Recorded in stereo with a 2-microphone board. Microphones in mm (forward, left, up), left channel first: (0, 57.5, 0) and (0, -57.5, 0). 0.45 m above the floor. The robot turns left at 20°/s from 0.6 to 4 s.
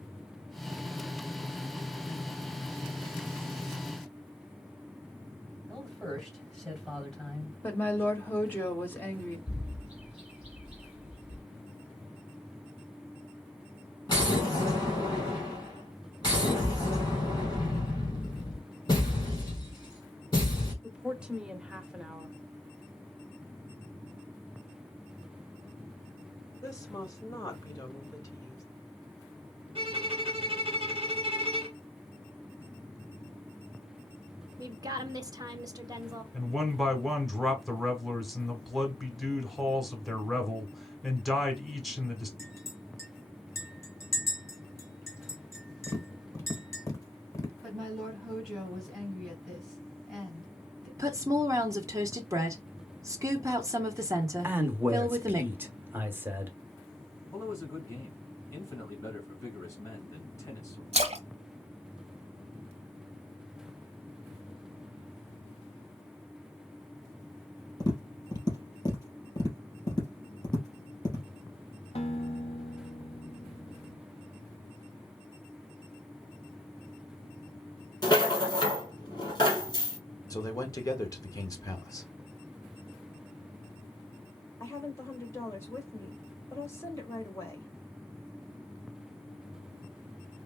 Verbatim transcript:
Go first, said Father Time. But my Lord Hojo was angry. Report to me in half an hour. This must not be done with the teams. We've got him this time, Mister Denzel. And one by one dropped the revelers in the blood-bedewed halls of their revel, and died each in the dis- But my Lord Hojo was angry at this, and... Put small rounds of toasted bread, scoop out some of the centre, and fill with the meat, I said. Polo is a good game, infinitely better for vigorous men than tennis. So they went together to the king's palace. I haven't the hundred dollars with me, but I'll send it right away.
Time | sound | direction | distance
5.7 | a man speaking | centre (ahead or behind) | 3 m
7.6 | a woman speaking | 20° left (ahead or behind) | 1.0 m
9.5 | a bird | 5° right (ahead or behind) | 2.5 m
14.1 | an explosion | 35° left (ahead or behind) | 2.5 m
20.8 | a woman speaking | 10° right (ahead or behind) | 0.9 m
26.6 | a woman speaking | 30° left (ahead or behind) | 1.1 m
29.8 | a violin | 55° right (ahead or behind) | 0.9 m
34.6 | a woman speaking | 35° right (ahead or behind) | 0.8 m
36.3 | a man speaking | centre (ahead or behind) | 1.4 m
42.4 | a clink | 25° left (ahead or behind) | 1.7 m
45.9 | tapping | 30° left (ahead or behind) | 1.3 m
47.6 | a woman speaking | centre (ahead or behind) | 3 m
51.0 | a woman speaking | 30° right (ahead or behind) | 0.8 m
54.4 | a man speaking | 20° right (ahead or behind) | 0.9 m
57.3 | a man speaking | 25° left (ahead or behind) | 2.5 m
60.9 | a splash | 75° right (ahead or behind) | 1.0 m
67.8 | tapping | 35° left (ahead or behind) | 3 m
72.0 | a guitar | 65° left (ahead or behind) | 0.9 m
78.0 | a rattle | 35° left (ahead or behind) | 2 m
80.3 | a man speaking | 30° left (ahead or behind) | 1.0 m
84.6 | a woman speaking | 25° left (ahead or behind) | 1.5 m